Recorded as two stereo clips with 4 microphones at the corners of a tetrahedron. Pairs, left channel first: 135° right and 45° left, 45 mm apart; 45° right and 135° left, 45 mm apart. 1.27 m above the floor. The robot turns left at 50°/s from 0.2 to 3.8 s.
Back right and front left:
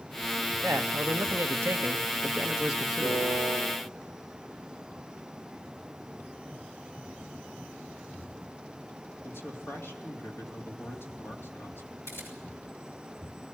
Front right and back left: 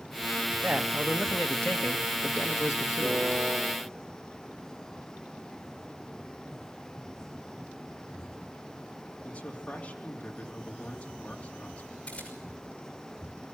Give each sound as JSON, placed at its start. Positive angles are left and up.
{"t": 0.6, "sound": "a man speaking", "azimuth_deg": 75, "distance_m": 1.3}
{"t": 3.0, "sound": "a piano", "azimuth_deg": -130, "distance_m": 3.0}
{"t": 9.2, "sound": "a man speaking", "azimuth_deg": -105, "distance_m": 3.5}
{"t": 12.1, "sound": "a camera shutter", "azimuth_deg": -105, "distance_m": 6.0}